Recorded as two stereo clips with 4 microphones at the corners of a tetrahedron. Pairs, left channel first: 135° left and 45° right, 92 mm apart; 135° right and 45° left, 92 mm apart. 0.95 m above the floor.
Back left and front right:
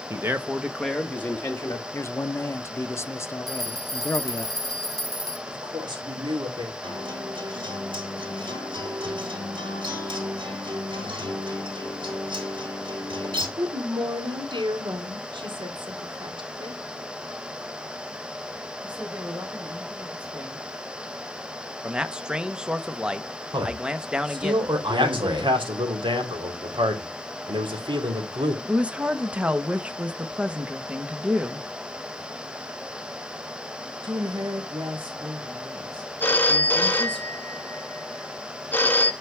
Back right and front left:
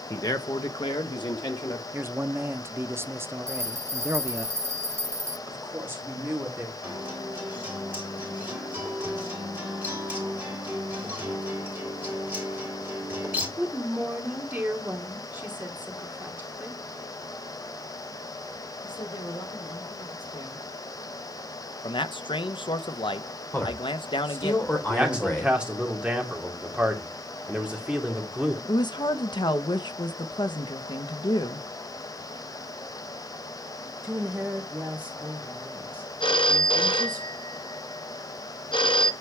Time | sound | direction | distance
0.1 | a man speaking | 90° right | 1.1 m
1.9 | a man speaking | 95° left | 0.6 m
3.5 | a bell | 50° left | 0.9 m
5.5 | a woman speaking | 20° right | 2.5 m
6.8 | a guitar | 25° right | 4 m
13.6 | a woman speaking | 25° right | 2 m
18.8 | a woman speaking | 120° right | 4 m
21.8 | a man speaking | 125° right | 0.7 m
23.5 | a man speaking | 70° right | 3 m
24.9 | a man speaking | 30° right | 2.5 m
28.6 | a woman speaking | 115° right | 0.9 m
34.0 | a woman speaking | 25° right | 3 m
36.2 | a phone ringing | 155° right | 0.9 m